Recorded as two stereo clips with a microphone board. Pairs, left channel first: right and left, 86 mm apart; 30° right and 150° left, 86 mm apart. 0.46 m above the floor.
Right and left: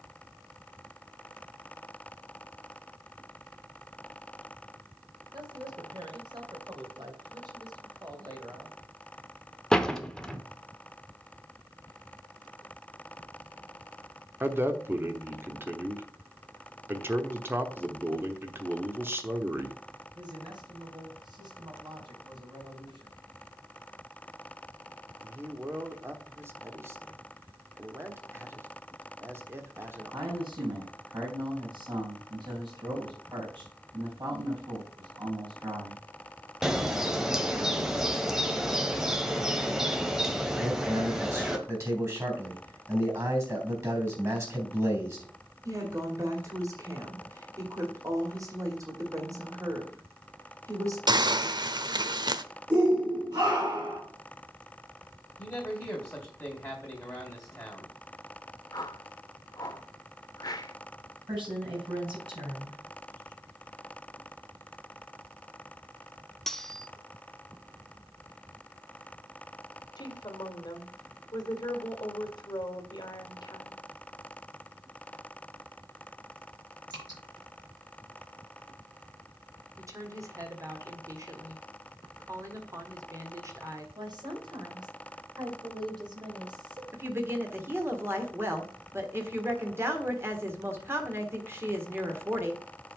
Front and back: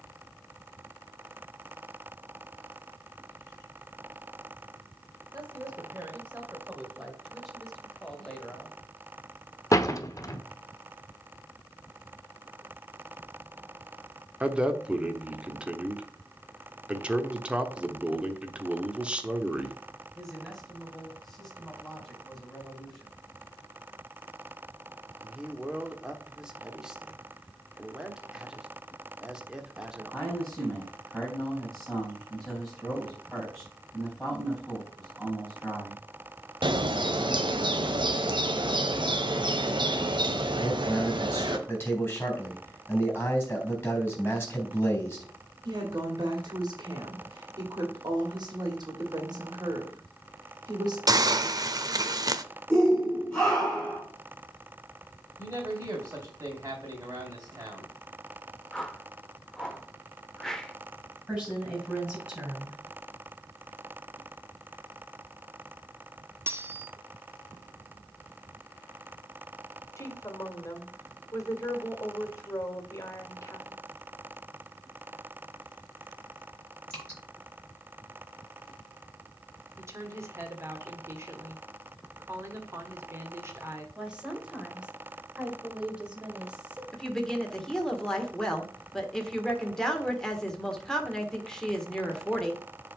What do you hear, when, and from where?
5.3 s a woman speaking: 105° left, 1.7 m; by 8.8 s 45° left, 2 m
9.7 s a door slam: 15° right, 0.8 m
14.4 s a man speaking: 90° left, 1.0 m
20.1 s a man speaking: 55° left, 3.5 m
25.2 s a man speaking: 75° left, 1.1 m
30.1 s a man speaking: 60° left, 3.5 m
36.6 s a bird: 175° left, 1.1 m
40.6 s a man speaking: 35° left, 4 m
45.6 s a woman speaking: 130° left, 2.0 m
51.1 s a hiss: 115° left, 0.6 m
52.7 s a shout: 50° left, 4.5 m
55.4 s a man speaking: 155° right, 3 m
58.7 s a whoosh: 110° right, 0.8 m
61.3 s a woman speaking: 70° left, 5 m
66.5 s cutlery clinking: 175° right, 0.6 m
70.0 s a woman speaking: 75° right, 1.6 m
76.9 s dripping: 50° left, 4.5 m
79.8 s a woman speaking: 110° left, 1.5 m
84.0 s a woman speaking: 75° left, 2.5 m
86.9 s a woman speaking: 50° left, 1.5 m